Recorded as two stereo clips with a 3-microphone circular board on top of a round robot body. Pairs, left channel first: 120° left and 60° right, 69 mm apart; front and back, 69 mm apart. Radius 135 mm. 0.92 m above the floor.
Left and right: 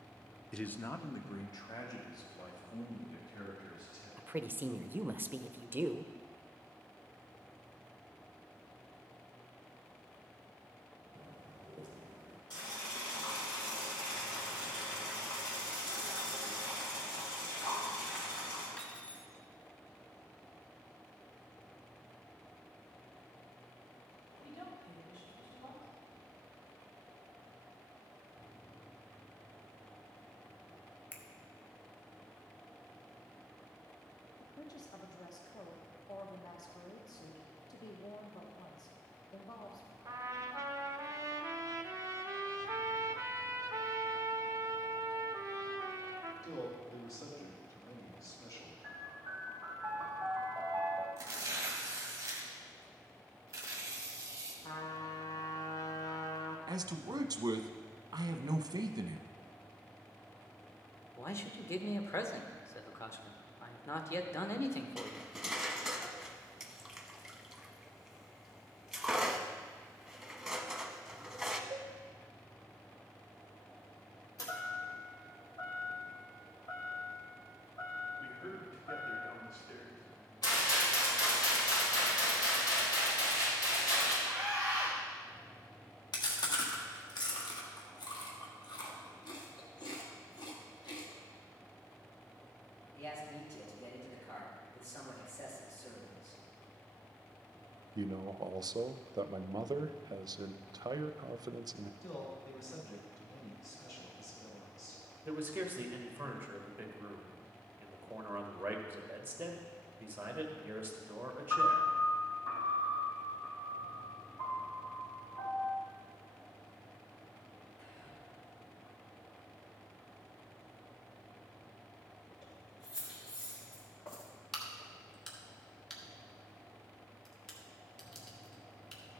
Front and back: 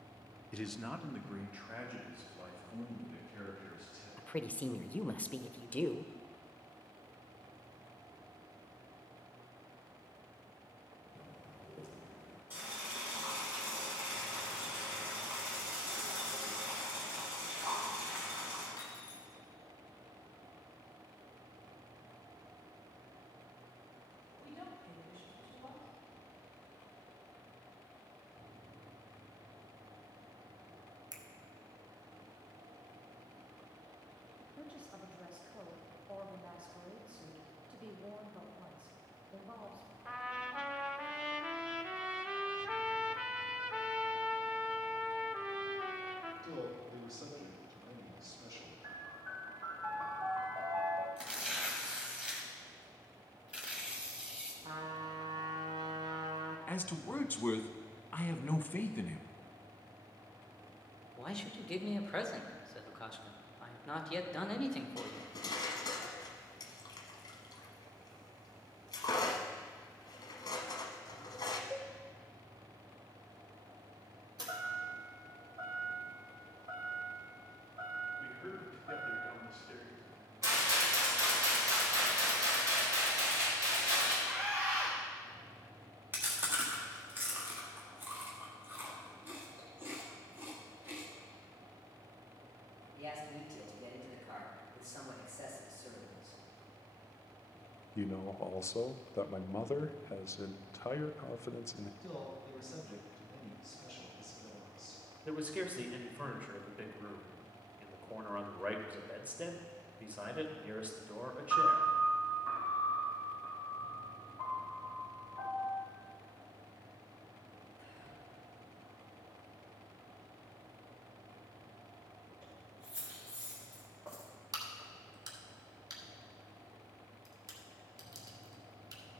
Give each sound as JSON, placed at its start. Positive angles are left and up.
{"t": 0.5, "sound": "a man speaking", "azimuth_deg": 45, "distance_m": 0.6}
{"t": 4.2, "sound": "a woman speaking", "azimuth_deg": -45, "distance_m": 0.7}
{"t": 11.2, "sound": "footsteps", "azimuth_deg": -100, "distance_m": 1.2}
{"t": 12.5, "sound": "boiling", "azimuth_deg": 120, "distance_m": 4.5}
{"t": 18.8, "sound": "cutlery clinking", "azimuth_deg": 45, "distance_m": 0.9}
{"t": 24.3, "sound": "a woman speaking", "azimuth_deg": 125, "distance_m": 5.0}
{"t": 31.1, "sound": "a finger snap", "azimuth_deg": -175, "distance_m": 0.8}
{"t": 34.4, "sound": "a woman speaking", "azimuth_deg": 110, "distance_m": 1.1}
{"t": 40.0, "sound": "a trumpet", "azimuth_deg": -105, "distance_m": 0.8}
{"t": 46.4, "sound": "a man speaking", "azimuth_deg": 155, "distance_m": 2.0}
{"t": 48.8, "sound": "a piano", "azimuth_deg": -135, "distance_m": 1.0}
{"t": 51.2, "sound": "tearing paper", "azimuth_deg": -105, "distance_m": 1.7}
{"t": 54.6, "sound": "a trumpet", "azimuth_deg": 155, "distance_m": 0.7}
{"t": 56.7, "sound": "a man speaking", "azimuth_deg": -65, "distance_m": 0.8}
{"t": 61.2, "sound": "a man speaking", "azimuth_deg": 75, "distance_m": 1.1}
{"t": 65.0, "sound": "cutlery clinking", "azimuth_deg": 25, "distance_m": 0.7}
{"t": 71.7, "sound": "a cowbell", "azimuth_deg": -105, "distance_m": 1.3}
{"t": 74.4, "sound": "a chime", "azimuth_deg": 155, "distance_m": 1.7}
{"t": 78.2, "sound": "a man speaking", "azimuth_deg": 75, "distance_m": 2.5}
{"t": 80.4, "sound": "a rattle", "azimuth_deg": 140, "distance_m": 5.0}
{"t": 84.2, "sound": "a scream", "azimuth_deg": -165, "distance_m": 1.9}
{"t": 86.1, "sound": "chewing", "azimuth_deg": 115, "distance_m": 1.6}
{"t": 93.0, "sound": "a man speaking", "azimuth_deg": 175, "distance_m": 5.0}
{"t": 98.0, "sound": "a man speaking", "azimuth_deg": -50, "distance_m": 0.5}
{"t": 102.0, "sound": "a man speaking", "azimuth_deg": 80, "distance_m": 2.5}
{"t": 105.2, "sound": "a man speaking", "azimuth_deg": -115, "distance_m": 1.6}
{"t": 111.5, "sound": "a piano", "azimuth_deg": 120, "distance_m": 4.5}
{"t": 117.8, "sound": "whispering", "azimuth_deg": 180, "distance_m": 4.5}
{"t": 122.4, "sound": "keys jangling", "azimuth_deg": 110, "distance_m": 4.0}
{"t": 124.5, "sound": "a crack", "azimuth_deg": -155, "distance_m": 1.3}